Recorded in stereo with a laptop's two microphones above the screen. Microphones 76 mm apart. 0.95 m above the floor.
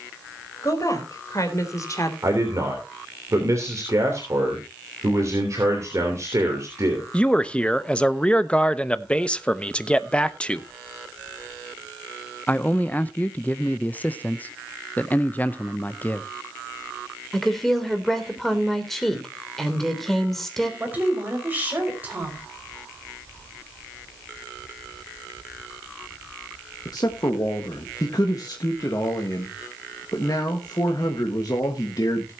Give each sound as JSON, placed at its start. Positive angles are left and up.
{"t": 0.6, "sound": "a woman speaking", "side_deg": 45, "distance_m": 4.5}
{"t": 2.2, "sound": "a man speaking", "side_deg": -40, "distance_m": 3.0}
{"t": 7.1, "sound": "a man speaking", "side_deg": 15, "distance_m": 0.9}
{"t": 12.5, "sound": "a man speaking", "side_deg": 20, "distance_m": 0.6}
{"t": 17.3, "sound": "a woman speaking", "side_deg": 5, "distance_m": 3.0}
{"t": 20.8, "sound": "a woman speaking", "side_deg": -20, "distance_m": 5.5}
{"t": 26.9, "sound": "a man speaking", "side_deg": 55, "distance_m": 1.4}